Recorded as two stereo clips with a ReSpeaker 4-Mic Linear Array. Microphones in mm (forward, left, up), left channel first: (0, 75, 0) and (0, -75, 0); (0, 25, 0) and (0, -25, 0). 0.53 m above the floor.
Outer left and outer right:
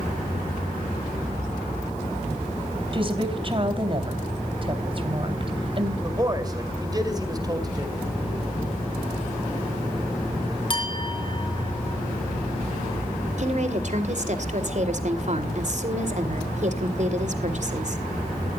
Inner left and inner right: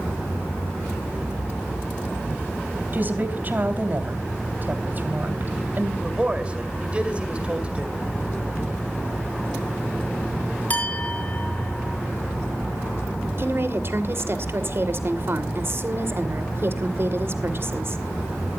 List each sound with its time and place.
2.9 s a woman speaking: 35° right (ahead or behind), 3 m
6.0 s a man speaking: 25° right (ahead or behind), 2.5 m
10.7 s a clink: 35° left (ahead or behind), 4 m
13.4 s a woman speaking: 55° right (ahead or behind), 2 m